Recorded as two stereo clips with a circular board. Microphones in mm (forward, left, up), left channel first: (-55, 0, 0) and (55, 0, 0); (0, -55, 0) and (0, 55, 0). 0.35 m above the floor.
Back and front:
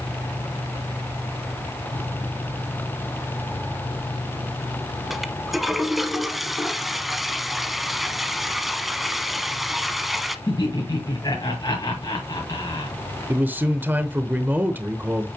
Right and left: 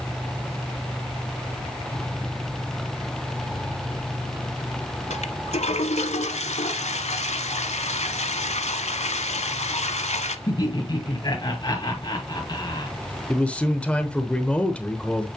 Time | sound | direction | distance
5.1 | a toilet flushing | 90° right | 0.7 m
10.5 | laughter | 130° right | 1.9 m
13.3 | a man speaking | 35° right | 0.8 m